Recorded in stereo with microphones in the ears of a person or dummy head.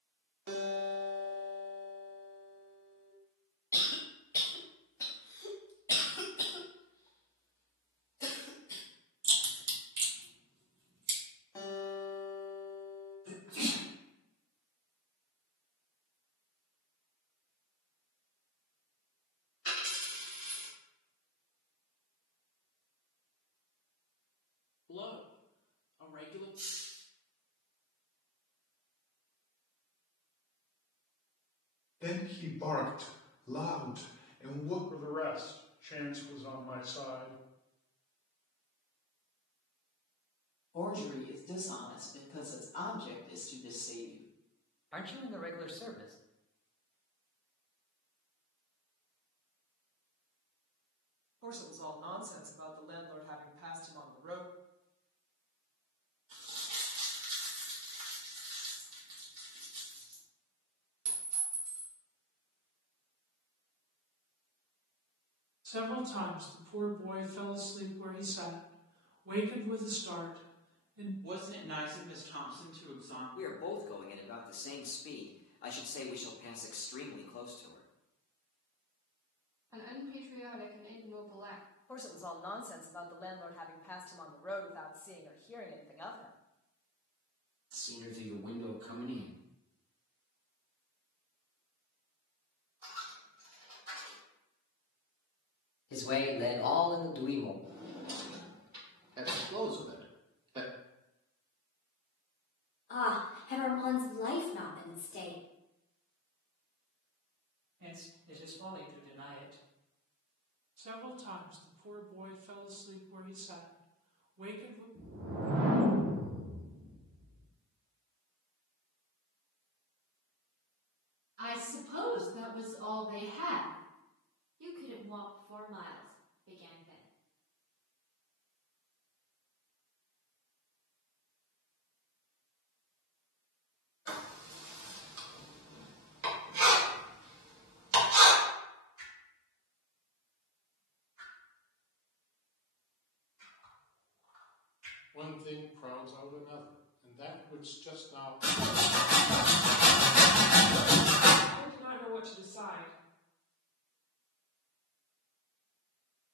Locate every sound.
0.5 s a guitar: 60° right (ahead or behind), 1.0 m
3.7 s a cough: 15° left (ahead or behind), 0.7 m
9.2 s a crack: 65° right (ahead or behind), 1.3 m
11.6 s a guitar: 15° left (ahead or behind), 0.8 m
13.2 s a sneeze: 75° right (ahead or behind), 2.0 m
19.6 s a dropped coin: 50° right (ahead or behind), 1.7 m
24.9 s a woman speaking: 65° left (ahead or behind), 0.6 m
26.6 s a hiss: 65° right (ahead or behind), 1.2 m
32.0 s a man speaking: 15° left (ahead or behind), 1.0 m
34.9 s a man speaking: 20° left (ahead or behind), 1.0 m
40.7 s a woman speaking: 35° left (ahead or behind), 1.0 m
44.9 s a man speaking: centre (ahead or behind), 0.6 m
51.4 s a woman speaking: 60° right (ahead or behind), 0.6 m
56.3 s crumpling: 35° right (ahead or behind), 0.8 m
61.0 s a clink: 50° right (ahead or behind), 1.2 m
65.7 s a woman speaking: 65° right (ahead or behind), 0.9 m
71.2 s a woman speaking: 55° right (ahead or behind), 1.3 m
73.3 s a man speaking: 40° left (ahead or behind), 0.5 m
79.7 s a woman speaking: 20° right (ahead or behind), 0.7 m
81.9 s a woman speaking: 10° left (ahead or behind), 0.5 m
87.7 s a man speaking: 85° right, 1.5 m
92.8 s a dropped coin: 35° right (ahead or behind), 1.5 m
95.9 s a man speaking: 65° left (ahead or behind), 0.9 m
97.6 s a drawer: 55° right (ahead or behind), 1.9 m
99.2 s a man speaking: 25° right (ahead or behind), 0.8 m
102.9 s a woman speaking: 45° left (ahead or behind), 0.7 m
107.8 s a man speaking: 65° right (ahead or behind), 1.6 m
110.8 s a woman speaking: 45° right (ahead or behind), 0.6 m
115.0 s a whoosh: 55° right (ahead or behind), 0.7 m
121.4 s a woman speaking: 55° right (ahead or behind), 1.8 m
124.6 s a woman speaking: 70° right (ahead or behind), 0.7 m
134.1 s writing: 70° right (ahead or behind), 1.6 m
139.0 s a whoosh: 85° right, 1.8 m
145.1 s a man speaking: 30° left (ahead or behind), 0.8 m
148.4 s sawing: 5° right (ahead or behind), 1.3 m
151.5 s a woman speaking: 25° right (ahead or behind), 0.9 m